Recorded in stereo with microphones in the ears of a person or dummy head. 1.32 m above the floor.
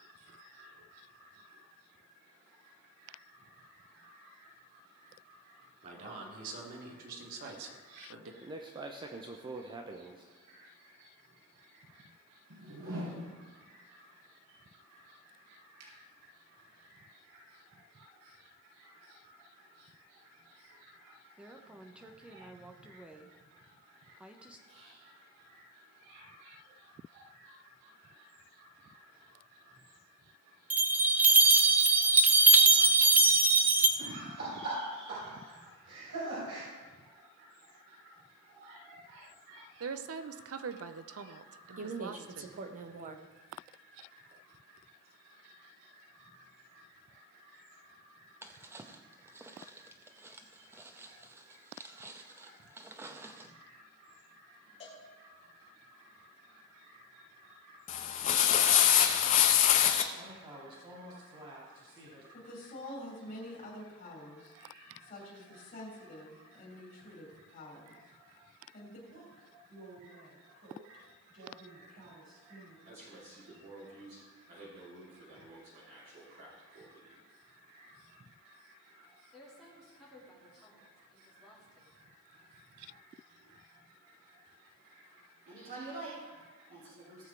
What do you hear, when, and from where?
5.8 s a man speaking: 45° right (ahead or behind), 4 m; by 8.3 s 75° right (ahead or behind), 1.9 m
8.4 s a man speaking: 25° right (ahead or behind), 0.8 m
12.5 s a whoosh: 75° right (ahead or behind), 4.5 m
15.8 s a finger snap: 65° right (ahead or behind), 3.5 m
21.4 s a woman speaking: centre (ahead or behind), 0.9 m
24.7 s whispering: 85° right, 1.6 m
30.7 s a bell: 10° right (ahead or behind), 0.9 m
34.0 s laughter: 75° right (ahead or behind), 5.5 m
39.8 s a woman speaking: 70° right (ahead or behind), 0.7 m
41.8 s a woman speaking: 45° right (ahead or behind), 1.1 m
48.4 s a drawer: 15° right (ahead or behind), 0.7 m
54.8 s a cowbell: 35° left (ahead or behind), 2.5 m
57.9 s crumpling: 45° left (ahead or behind), 0.9 m
60.1 s a man speaking: 30° right (ahead or behind), 2.5 m
62.3 s a woman speaking: 45° left (ahead or behind), 3 m
69.1 s a woman speaking: 60° right (ahead or behind), 6 m
72.8 s a man speaking: 50° right (ahead or behind), 4 m
79.3 s a woman speaking: centre (ahead or behind), 3.5 m
85.5 s a woman speaking: 45° right (ahead or behind), 4 m